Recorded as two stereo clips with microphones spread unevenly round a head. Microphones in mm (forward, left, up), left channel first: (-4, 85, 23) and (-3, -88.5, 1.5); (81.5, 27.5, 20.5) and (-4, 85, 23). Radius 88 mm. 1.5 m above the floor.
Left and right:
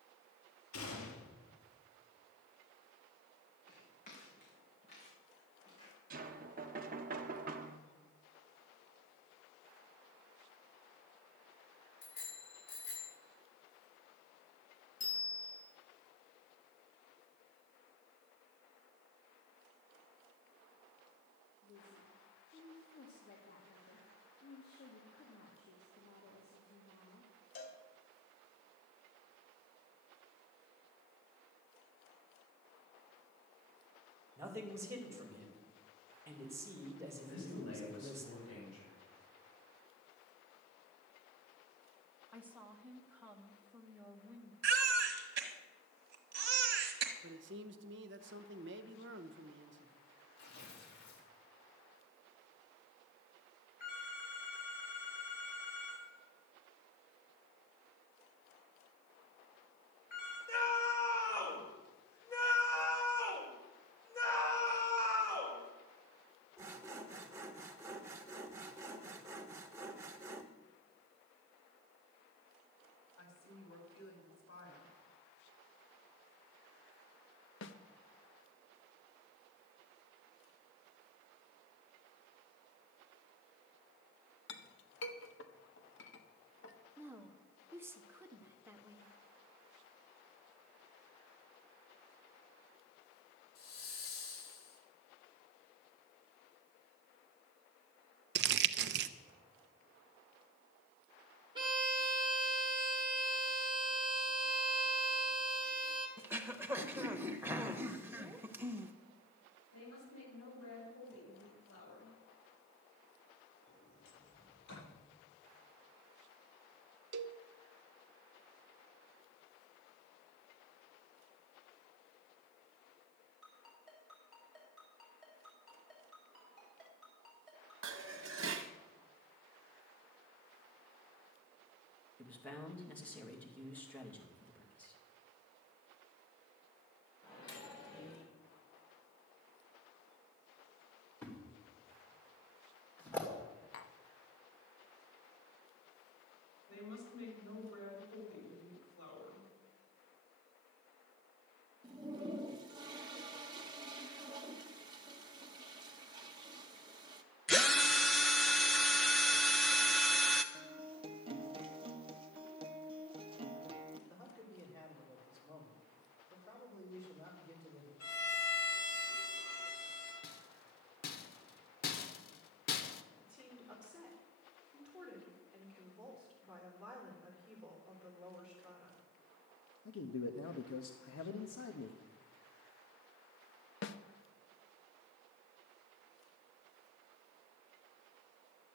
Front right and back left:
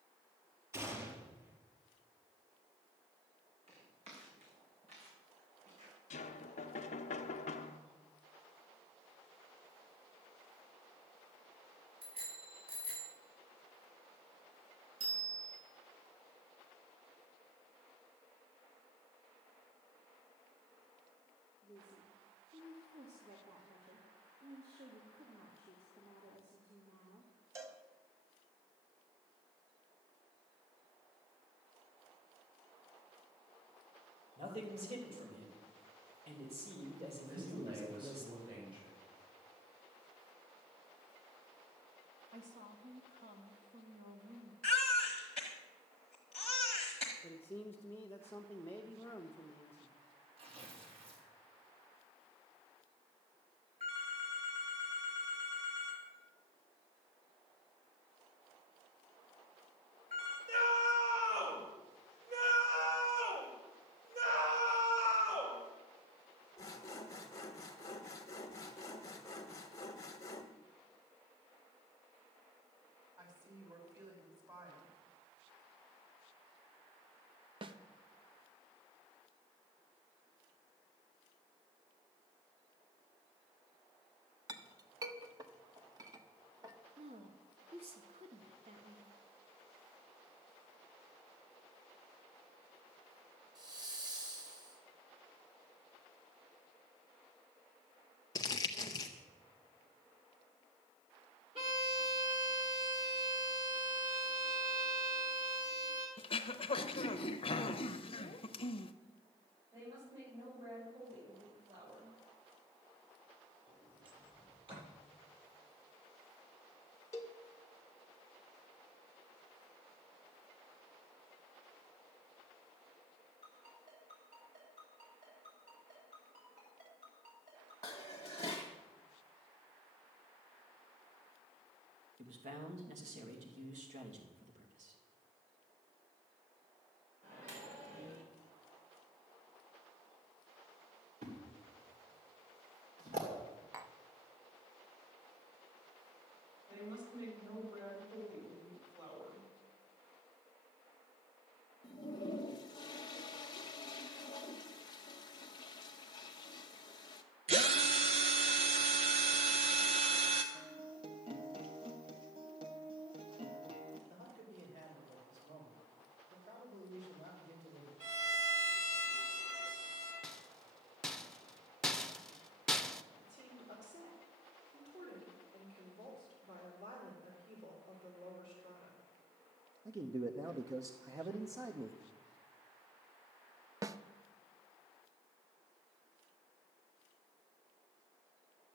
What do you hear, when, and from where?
0.7 s a gunshot: 85° left, 4 m
3.7 s footsteps: 135° left, 6.5 m; by 5.9 s 150° left, 7.5 m
6.1 s knocking: 45° right, 0.8 m
12.0 s a bicycle bell: 115° left, 8.5 m
15.0 s a bicycle bell: 135° left, 9 m
21.6 s a woman speaking: 130° left, 2.5 m
27.6 s a cowbell: 95° left, 2 m
34.4 s a man speaking: 165° right, 3 m
37.3 s a man speaking: 105° left, 8 m
42.3 s a woman speaking: 170° right, 1.5 m
44.6 s a baby crying: 120° right, 1.4 m
47.2 s a man speaking: 115° right, 1.1 m
50.4 s tearing paper: 120° left, 3 m
53.8 s a phone ringing: 125° left, 7.5 m
60.5 s a scream: 165° left, 5.5 m
66.6 s sawing: 15° right, 1.2 m
73.2 s a woman speaking: 95° left, 6 m
77.6 s a snare drum: 110° left, 0.9 m
84.5 s a clink: 95° left, 1.4 m
87.0 s a woman speaking: 165° right, 1.2 m
93.5 s a hiss: 95° left, 4 m
98.3 s crumpling: 95° right, 0.5 m
101.5 s a violin: 155° right, 1.7 m
106.2 s throat clearing: 10° right, 0.9 m
109.7 s a woman speaking: 105° left, 8 m
113.7 s a sliding door: 110° left, 8.5 m
117.1 s a cowbell: 105° right, 0.7 m
123.4 s a ringtone: straight behind, 7 m
127.8 s dishes clattering: 105° right, 1.2 m
132.2 s a man speaking: 170° left, 2 m
137.2 s a microwave: 155° left, 5 m
141.2 s a thud: 165° left, 2.5 m
143.7 s tapping: 85° left, 0.8 m
146.7 s a woman speaking: 100° left, 6 m
151.8 s a toilet flushing: 25° right, 0.8 m
157.5 s a drill: 175° left, 0.8 m
160.5 s a guitar: 150° right, 0.8 m
164.1 s a man speaking: 165° left, 3.5 m
168.0 s a violin: 95° left, 5.5 m
170.2 s a rattle: 50° left, 0.9 m
173.2 s a woman speaking: 175° right, 4 m
179.8 s a man speaking: 90° left, 0.9 m
183.8 s a snare drum: 90° left, 0.6 m